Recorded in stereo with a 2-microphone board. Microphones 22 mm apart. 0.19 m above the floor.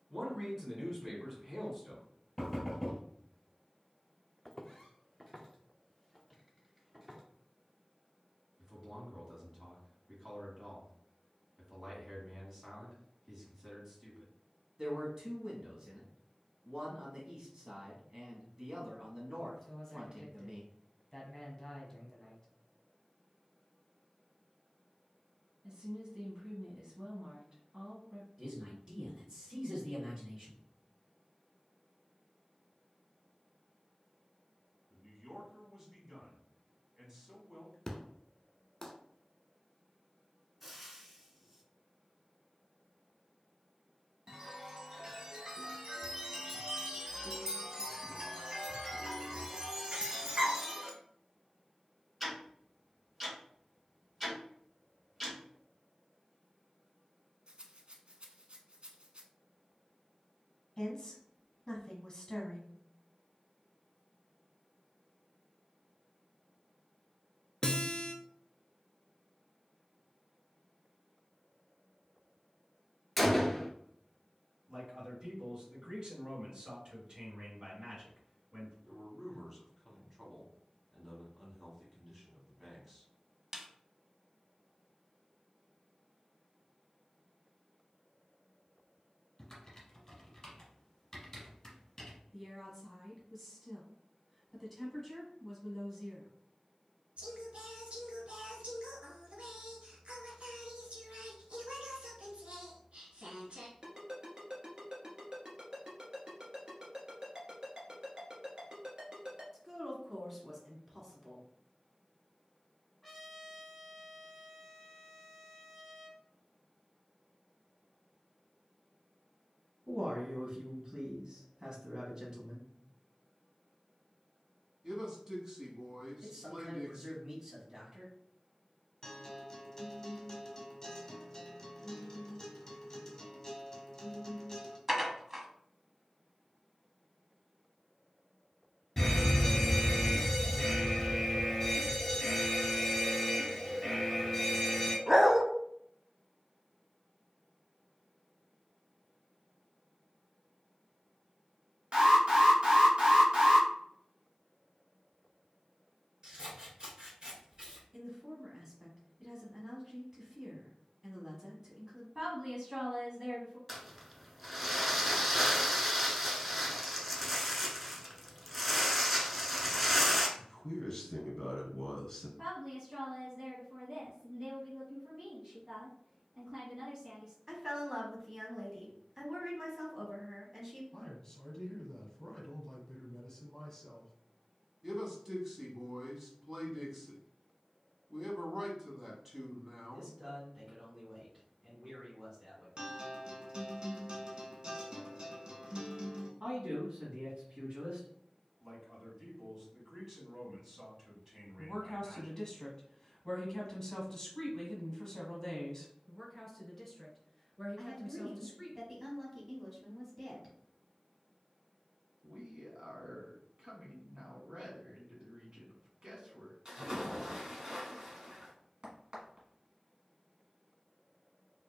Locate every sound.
0.1 s a man speaking: 15° right (ahead or behind), 1.6 m
2.4 s knocking: centre (ahead or behind), 2 m
4.5 s footsteps: 15° left (ahead or behind), 0.7 m; by 7.2 s 15° right (ahead or behind), 2 m
8.6 s a man speaking: 20° right (ahead or behind), 1.6 m
14.8 s a man speaking: 35° right (ahead or behind), 1.2 m
19.6 s a man speaking: 20° left (ahead or behind), 1.3 m
25.6 s a woman speaking: 30° right (ahead or behind), 1.1 m
28.4 s a man speaking: 35° right (ahead or behind), 2 m
34.9 s a man speaking: 20° right (ahead or behind), 1.4 m
37.9 s an explosion: 25° left (ahead or behind), 0.6 m
40.6 s frying: 10° right (ahead or behind), 1.1 m
44.3 s a chime: 25° right (ahead or behind), 1.1 m
49.9 s breathing: 50° right (ahead or behind), 0.6 m
52.2 s ticking: 5° right (ahead or behind), 2 m
57.5 s a rattle: 55° right (ahead or behind), 0.6 m
60.8 s a woman speaking: 30° left (ahead or behind), 1.1 m
67.6 s a guitar: 30° left (ahead or behind), 0.6 m
73.2 s a gunshot: 5° left (ahead or behind), 0.7 m
74.7 s a man speaking: 40° right (ahead or behind), 2.0 m
78.8 s a man speaking: 10° right (ahead or behind), 1.1 m
83.5 s a snare drum: 20° right (ahead or behind), 0.6 m
89.4 s typing on a keyboard: 25° left (ahead or behind), 1.4 m
92.3 s a woman speaking: centre (ahead or behind), 1.5 m
97.2 s singing: 65° right (ahead or behind), 1.6 m
103.8 s a ringtone: 35° right (ahead or behind), 1.4 m
109.5 s a woman speaking: 10° right (ahead or behind), 1.5 m
113.0 s a trumpet: 5° left (ahead or behind), 1.3 m
119.9 s a man speaking: 30° right (ahead or behind), 1.1 m
124.8 s a man speaking: 30° right (ahead or behind), 1.3 m
126.2 s a man speaking: 25° right (ahead or behind), 1.2 m
129.0 s a guitar: 20° left (ahead or behind), 0.9 m
134.9 s dishes clattering: 15° right (ahead or behind), 0.7 m
139.0 s a fire alarm: 20° left (ahead or behind), 1.9 m
145.1 s a dog barking: 25° right (ahead or behind), 0.6 m
151.9 s an alarm: 45° right (ahead or behind), 1.6 m
156.2 s scissors: 35° right (ahead or behind), 1.8 m
157.9 s a woman speaking: 15° right (ahead or behind), 1.1 m
162.2 s a woman speaking: 30° right (ahead or behind), 1.6 m
163.7 s crumpling: 5° right (ahead or behind), 0.8 m
170.4 s a man speaking: 25° left (ahead or behind), 1.5 m
172.4 s a woman speaking: 25° right (ahead or behind), 1.6 m
177.5 s a woman speaking: 20° right (ahead or behind), 1.3 m
180.9 s a man speaking: 25° left (ahead or behind), 1.2 m
184.8 s a man speaking: 15° right (ahead or behind), 1.2 m
189.9 s a man speaking: 5° right (ahead or behind), 1.8 m
192.8 s a guitar: 40° right (ahead or behind), 0.8 m
196.4 s a man speaking: 35° right (ahead or behind), 1.6 m
198.6 s a man speaking: 20° right (ahead or behind), 1.7 m
201.6 s a woman speaking: 25° left (ahead or behind), 1.1 m
206.1 s a woman speaking: 10° left (ahead or behind), 2 m
207.8 s a woman speaking: 5° right (ahead or behind), 1.0 m
212.2 s a man speaking: 45° right (ahead or behind), 1.6 m
216.7 s a splash: 35° right (ahead or behind), 1.5 m
218.8 s a crack: 45° right (ahead or behind), 1.3 m